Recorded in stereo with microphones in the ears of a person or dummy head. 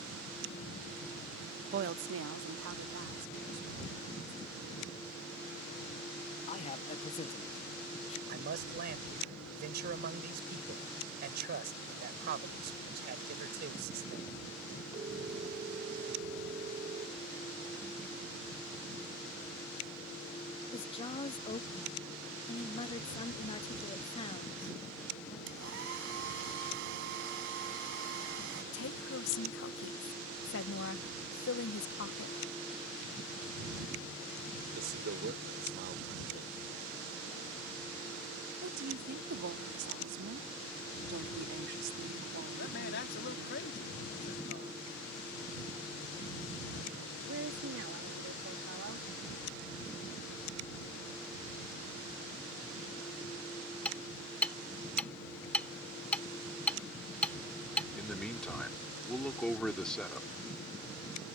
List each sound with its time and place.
1.7 s a woman speaking: 45° right (ahead or behind); by 4.6 s 55° right (ahead or behind)
6.5 s a man speaking: 40° left (ahead or behind)
8.3 s a man speaking: 45° right (ahead or behind)
14.9 s a phone ringing: 25° right (ahead or behind)
20.7 s a woman speaking: 35° left (ahead or behind)
25.5 s a hair dryer: 60° right (ahead or behind)
28.7 s a woman speaking: 70° left (ahead or behind)
34.7 s a man speaking: 45° right (ahead or behind)
38.6 s a woman speaking: 60° right (ahead or behind)
42.6 s a man speaking: 65° left (ahead or behind)
47.3 s a woman speaking: 85° right
53.9 s hammering: 5° left (ahead or behind)
58.0 s a man speaking: 10° left (ahead or behind)